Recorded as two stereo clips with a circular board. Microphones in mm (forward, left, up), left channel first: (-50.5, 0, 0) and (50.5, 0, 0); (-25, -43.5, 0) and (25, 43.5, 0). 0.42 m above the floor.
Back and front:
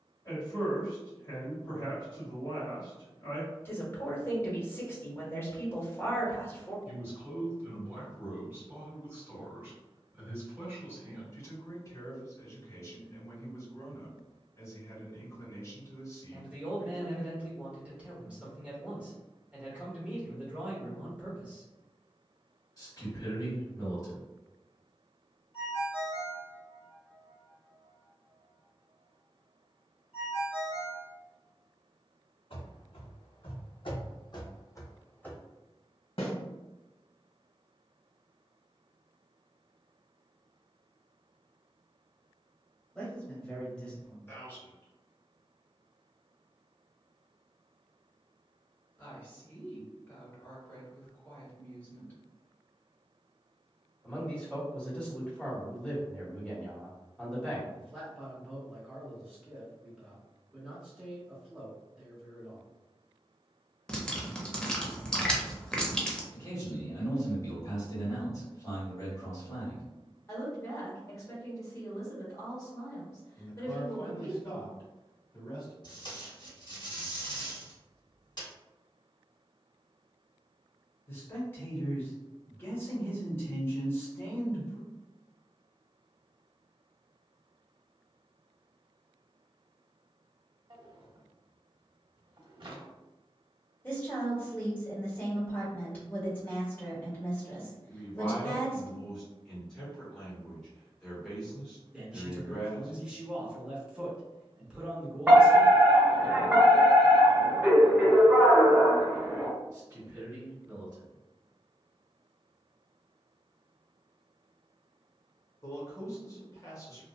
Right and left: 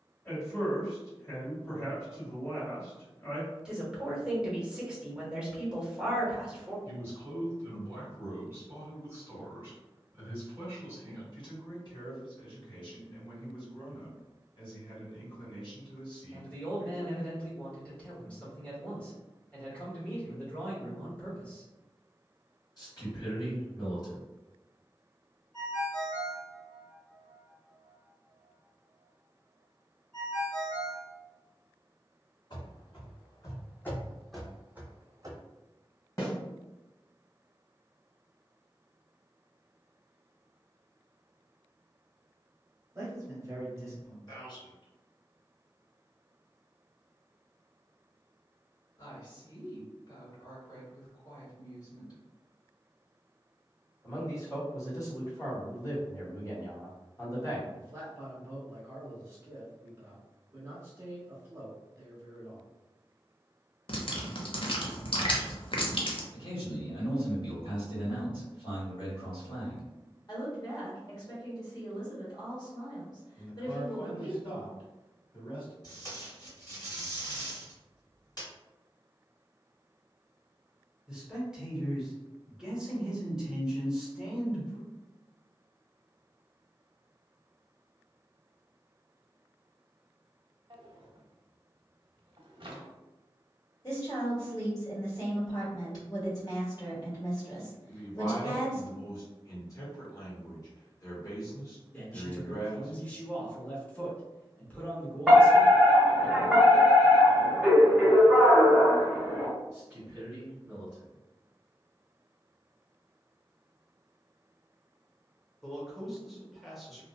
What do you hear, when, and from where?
0.2 s a man speaking: 175° right, 2.0 m
3.6 s a woman speaking: 135° left, 0.9 m
6.8 s a man speaking: 35° left, 1.5 m
11.3 s a man speaking: 130° right, 2.0 m
16.3 s a man speaking: 60° right, 1.3 m
22.8 s a man speaking: 150° right, 2.0 m
25.5 s a ringtone: 165° left, 1.5 m
32.5 s running footsteps: 160° right, 1.3 m; by 35.4 s 105° left, 0.8 m
36.2 s a snare drum: straight behind, 1.7 m
43.0 s a man speaking: 105° left, 1.0 m
44.3 s a man speaking: 120° right, 1.9 m
49.0 s a woman speaking: 120° right, 1.7 m
54.0 s a man speaking: 110° right, 1.2 m
57.7 s a man speaking: 70° left, 0.8 m
63.9 s dripping: 100° right, 0.5 m
66.3 s a man speaking: 130° right, 1.7 m
70.3 s a woman speaking: 140° right, 1.6 m
73.4 s a man speaking: 145° right, 1.9 m
75.8 s tape being pulled: 160° right, 1.9 m
81.1 s a man speaking: 135° left, 1.1 m
90.7 s a drawer: 30° left, 0.8 m
93.8 s a woman speaking: 125° right, 1.6 m
97.9 s a man speaking: 100° right, 1.0 m
101.9 s a man speaking: 65° right, 0.8 m
105.3 s a fire alarm: 25° right, 1.9 m
109.7 s a man speaking: 5° left, 1.5 m
115.6 s a man speaking: 150° left, 1.1 m